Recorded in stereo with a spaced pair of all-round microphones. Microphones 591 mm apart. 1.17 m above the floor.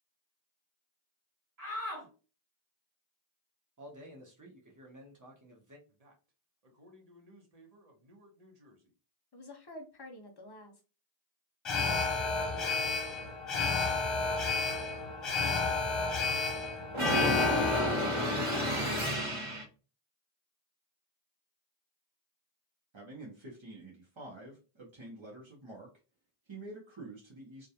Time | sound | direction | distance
1.6 | a shout | 75° right (ahead or behind) | 1.3 m
3.8 | a man speaking | 30° right (ahead or behind) | 0.7 m
5.9 | a man speaking | 75° right (ahead or behind) | 0.9 m
9.3 | a woman speaking | 40° left (ahead or behind) | 0.6 m
11.7 | an alarm | 45° left (ahead or behind) | 0.6 m
16.9 | a chime | 55° right (ahead or behind) | 1.1 m
22.9 | a man speaking | 50° right (ahead or behind) | 0.7 m